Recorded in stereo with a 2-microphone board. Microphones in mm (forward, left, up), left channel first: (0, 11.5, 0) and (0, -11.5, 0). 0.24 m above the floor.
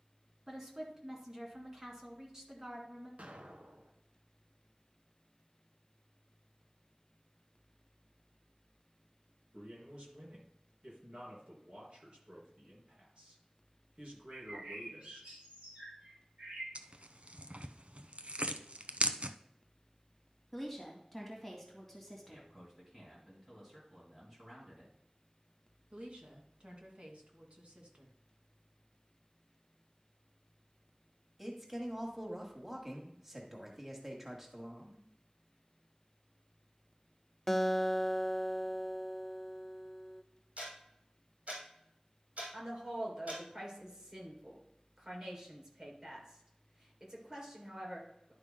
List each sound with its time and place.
0.5 s a woman speaking: 20° right (ahead or behind), 2 m
3.2 s an explosion: 65° right (ahead or behind), 0.9 m
9.5 s a man speaking: 45° right (ahead or behind), 3.5 m
14.3 s a bird: 50° right (ahead or behind), 4.5 m
16.8 s tearing paper: 60° right (ahead or behind), 0.6 m
20.5 s a woman speaking: 10° left (ahead or behind), 2.0 m
22.3 s a man speaking: 20° right (ahead or behind), 2.5 m
25.9 s a woman speaking: 50° right (ahead or behind), 2 m
31.4 s a man speaking: 5° right (ahead or behind), 1.5 m
37.5 s a guitar: 20° left (ahead or behind), 0.5 m
40.6 s ticking: 75° right (ahead or behind), 3 m
42.5 s a woman speaking: 25° right (ahead or behind), 3.5 m